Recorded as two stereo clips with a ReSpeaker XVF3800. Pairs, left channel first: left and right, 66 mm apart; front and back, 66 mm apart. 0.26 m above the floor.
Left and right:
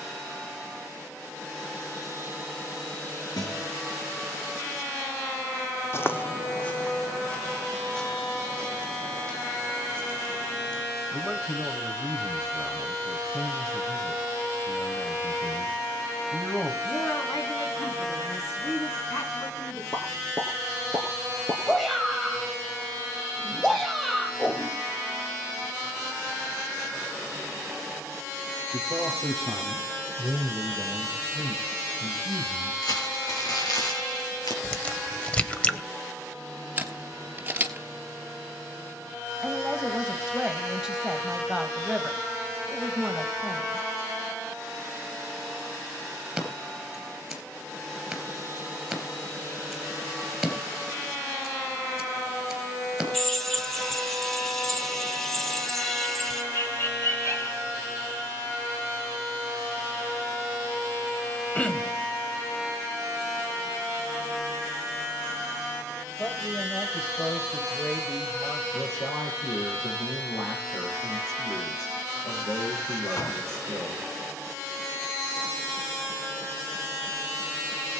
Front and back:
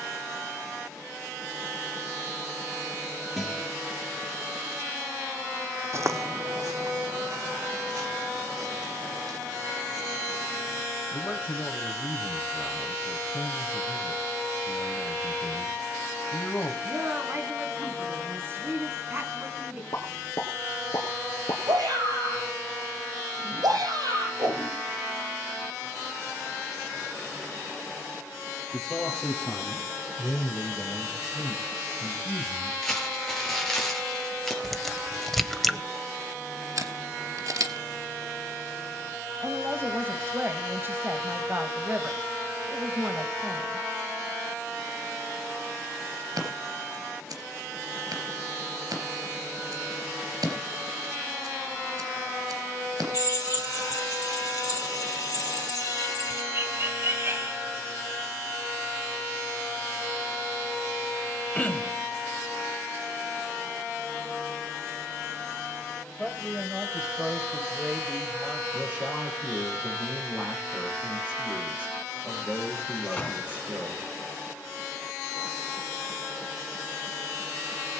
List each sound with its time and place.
3.4 s a guitar: 90° left, 5 m
5.9 s footsteps: 140° left, 0.7 m; by 10.8 s 170° left, 5 m
11.1 s a man speaking: 20° left, 1.1 m
16.8 s a woman speaking: 130° left, 2.5 m
19.9 s a pop: 30° left, 2.5 m
21.7 s a shout: 170° left, 8 m
24.4 s a whoosh: 165° left, 8.5 m
28.7 s a man speaking: 75° left, 4.5 m
30.2 s a man speaking: 110° right, 1.6 m
32.8 s crumpling: 80° left, 5 m
34.6 s a crack: 80° left, 1.1 m
36.8 s a camera shutter: 150° right, 1.3 m
39.4 s a woman speaking: 160° right, 1.2 m
46.4 s scissors: 175° right, 4 m
53.1 s a drill: 5° left, 3 m
56.5 s laughter: 135° left, 2.5 m
61.5 s throat clearing: 40° left, 0.7 m
66.2 s a man speaking: 105° left, 1.4 m
68.7 s a man speaking: 110° left, 6.5 m
73.2 s a gunshot: 65° left, 1.2 m